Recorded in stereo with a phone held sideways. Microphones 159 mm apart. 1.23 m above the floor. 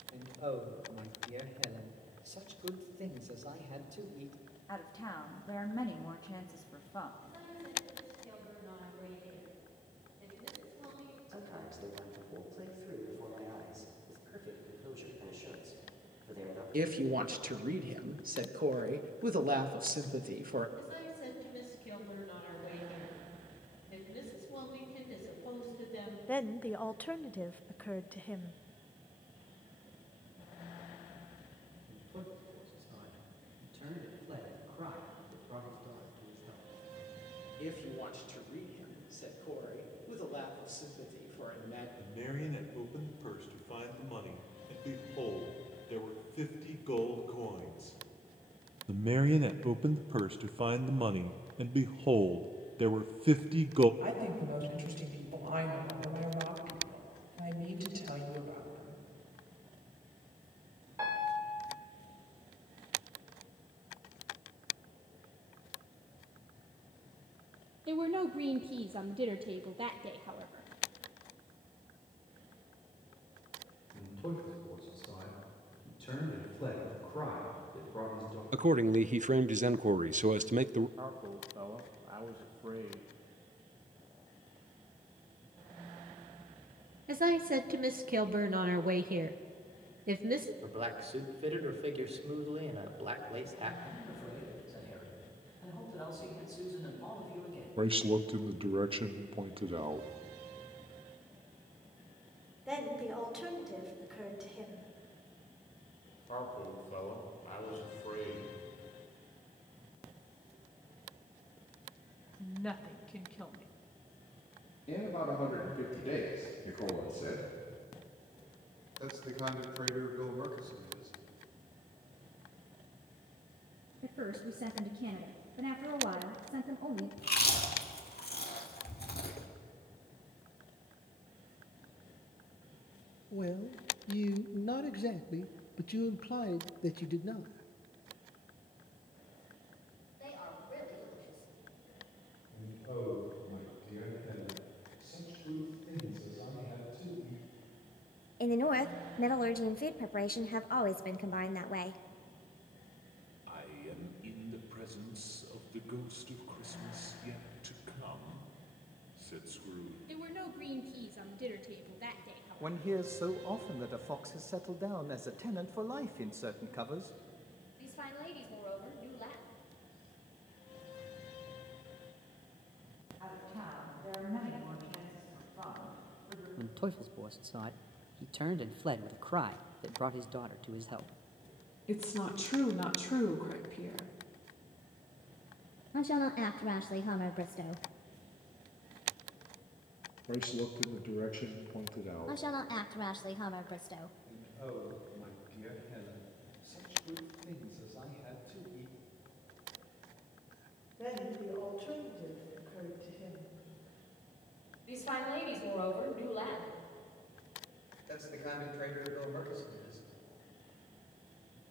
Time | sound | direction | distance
0.1 | a man speaking | 45° right (ahead or behind) | 2.5 m
4.7 | a woman speaking | 25° left (ahead or behind) | 1.6 m
7.2 | a woman speaking | 15° right (ahead or behind) | 8.5 m
11.3 | a man speaking | 20° right (ahead or behind) | 10 m
16.7 | a woman speaking | 65° right (ahead or behind) | 1.7 m
20.8 | a woman speaking | 75° left (ahead or behind) | 5 m
26.3 | a woman speaking | 10° left (ahead or behind) | 0.7 m
31.9 | a man speaking | 40° right (ahead or behind) | 4.5 m
37.6 | a woman speaking | 55° left (ahead or behind) | 4 m
42.0 | a man speaking | 40° left (ahead or behind) | 3 m
48.9 | a man speaking | 35° right (ahead or behind) | 0.7 m
54.0 | a woman speaking | 65° right (ahead or behind) | 6.5 m
61.0 | a piano | 20° right (ahead or behind) | 3.5 m
67.9 | a woman speaking | 35° right (ahead or behind) | 0.8 m
73.9 | a man speaking | 30° left (ahead or behind) | 4.5 m
78.5 | a man speaking | 50° right (ahead or behind) | 0.6 m
81.0 | a man speaking | 30° right (ahead or behind) | 1.5 m
87.1 | a woman speaking | 65° right (ahead or behind) | 0.9 m
90.6 | a man speaking | 40° right (ahead or behind) | 2.5 m
93.8 | a man speaking | 20° left (ahead or behind) | 9 m
97.8 | a man speaking | 35° right (ahead or behind) | 1.2 m
102.7 | a woman speaking | 5° right (ahead or behind) | 5.5 m
106.3 | a man speaking | 50° left (ahead or behind) | 5 m
112.4 | a woman speaking | 5° left (ahead or behind) | 1.9 m
114.9 | a man speaking | 45° left (ahead or behind) | 3.5 m
119.0 | a man speaking | 30° right (ahead or behind) | 5 m
124.0 | a woman speaking | 75° right (ahead or behind) | 1.7 m
127.2 | chewing | 80° left | 2.0 m
133.3 | a man speaking | 70° left (ahead or behind) | 0.9 m
140.2 | a woman speaking | 70° left (ahead or behind) | 6 m
142.5 | a man speaking | 70° left (ahead or behind) | 6.5 m
148.4 | a woman speaking | 65° left (ahead or behind) | 0.9 m
153.5 | a man speaking | 80° right | 3 m
160.1 | a woman speaking | 70° right (ahead or behind) | 2 m
162.6 | a man speaking | 15° right (ahead or behind) | 1.0 m
167.8 | a woman speaking | 55° left (ahead or behind) | 3 m
173.2 | a woman speaking | 15° right (ahead or behind) | 10 m
176.6 | a man speaking | 35° right (ahead or behind) | 0.6 m
181.9 | a woman speaking | 40° left (ahead or behind) | 1.6 m
185.9 | a woman speaking | 60° left (ahead or behind) | 0.8 m
190.3 | a man speaking | 60° left (ahead or behind) | 1.7 m
192.3 | a woman speaking | 25° left (ahead or behind) | 1.3 m
194.3 | a man speaking | 10° left (ahead or behind) | 7.5 m
201.0 | a woman speaking | 15° left (ahead or behind) | 5 m
204.9 | a woman speaking | 45° left (ahead or behind) | 6.5 m
208.1 | a man speaking | 75° left (ahead or behind) | 7 m